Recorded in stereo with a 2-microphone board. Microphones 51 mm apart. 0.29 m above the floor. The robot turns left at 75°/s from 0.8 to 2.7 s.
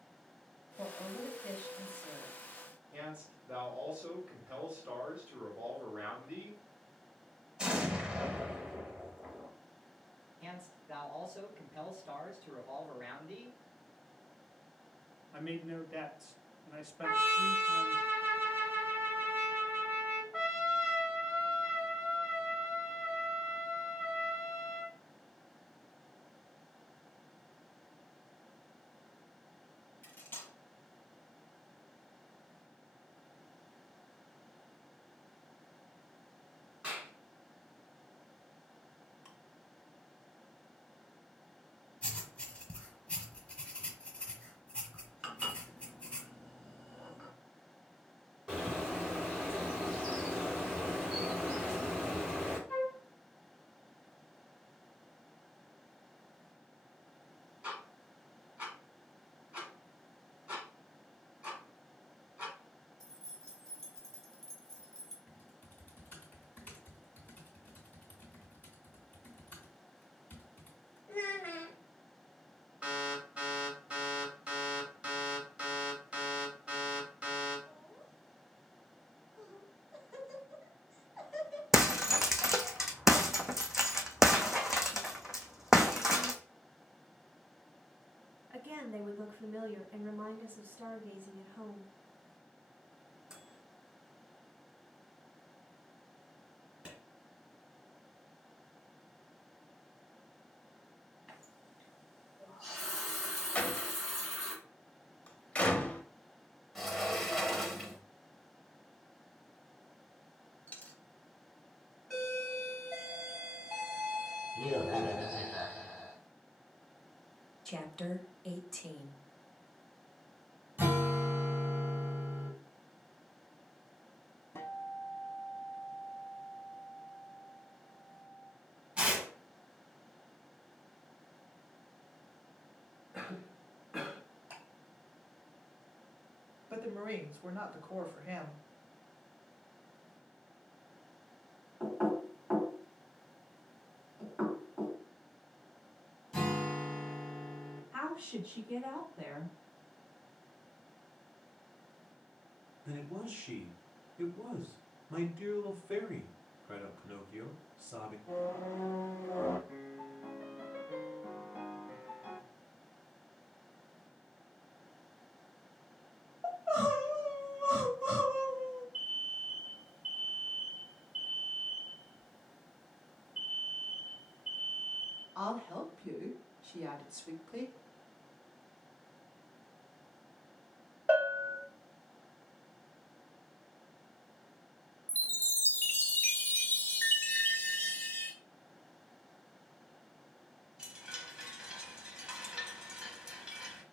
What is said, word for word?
For over the fish and serve. Canst thou also compel stars to revolve around thee? Canst thou also compel stars to revolve around thee? I made no debts, and I spent three times... Again, they would look familiar and remind us of stargazing at home. Chapter eighteen. But the Marines were not the Corps for him. How should she get out there? Then it was she. It was. My dear little fairy, cried out Pinocchio, sobbing. I'll help you, she added sweetly.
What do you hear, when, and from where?
0.8 s a woman speaking: 135° left, 1.1 m; by 2.4 s 20° left, 1.1 m
2.9 s a man speaking: 25° right (ahead or behind), 1.5 m
7.6 s an explosion: 15° right (ahead or behind), 1.0 m
10.4 s a man speaking: 15° right (ahead or behind), 2.5 m
15.3 s a man speaking: 5° right (ahead or behind), 1.0 m
17.0 s a trumpet: 45° right (ahead or behind), 1.7 m
20.3 s a trumpet: 10° right (ahead or behind), 1.1 m
30.0 s cutlery clinking: 40° left (ahead or behind), 1.5 m
36.8 s a clap: 15° right (ahead or behind), 2.5 m
39.2 s ticking: 5° right (ahead or behind), 2 m
42.0 s writing: 25° left (ahead or behind), 1.2 m
45.2 s dishes clattering: 15° right (ahead or behind), 2.0 m
48.5 s a bird: 15° right (ahead or behind), 3 m
52.7 s a flute: 20° left (ahead or behind), 2 m
57.6 s ticking: 25° right (ahead or behind), 1.8 m
63.0 s keys jangling: 10° left (ahead or behind), 0.9 m
65.3 s typing on a keyboard: 30° left (ahead or behind), 2.5 m
71.1 s a child speaking: 40° left (ahead or behind), 1.0 m
72.8 s an alarm: 25° right (ahead or behind), 1.7 m
77.7 s laughter: centre (ahead or behind), 2 m
81.7 s breaking glass: 10° right (ahead or behind), 0.7 m
88.5 s a woman speaking: 40° right (ahead or behind), 2 m
93.3 s a microwave: 15° right (ahead or behind), 1.3 m
96.8 s a clap: 20° right (ahead or behind), 2.5 m
101.3 s a running tap: 5° right (ahead or behind), 2.5 m
103.5 s a door slam: 25° left (ahead or behind), 0.7 m
106.8 s a sliding door: 5° left (ahead or behind), 0.8 m
110.7 s a dropped coin: 35° left (ahead or behind), 0.7 m
112.1 s a doorbell: centre (ahead or behind), 2.5 m
117.7 s a woman speaking: 10° left (ahead or behind), 0.9 m
120.8 s a guitar: 40° right (ahead or behind), 1.3 m
124.5 s a guitar: 55° left (ahead or behind), 0.6 m
129.0 s tearing paper: 20° right (ahead or behind), 1.4 m
133.1 s a cough: 10° right (ahead or behind), 1.1 m
134.5 s ticking: 30° right (ahead or behind), 2.5 m
136.7 s a woman speaking: 35° right (ahead or behind), 1.1 m
141.8 s knocking: 15° right (ahead or behind), 2 m
146.3 s a guitar: 5° left (ahead or behind), 1.9 m
147.9 s a woman speaking: 20° right (ahead or behind), 2.5 m
152.8 s a man speaking: 20° right (ahead or behind), 1.3 m
158.3 s a squeak: 55° left (ahead or behind), 0.7 m
159.7 s a piano: 30° right (ahead or behind), 1.0 m
166.4 s crying: 20° right (ahead or behind), 1.6 m
168.9 s an alarm: 15° right (ahead or behind), 1.6 m
175.3 s a woman speaking: 15° right (ahead or behind), 1.6 m
181.1 s a bell: 30° right (ahead or behind), 1.1 m
185.1 s a chime: 45° left (ahead or behind), 0.6 m
190.8 s a chime: 20° right (ahead or behind), 0.8 m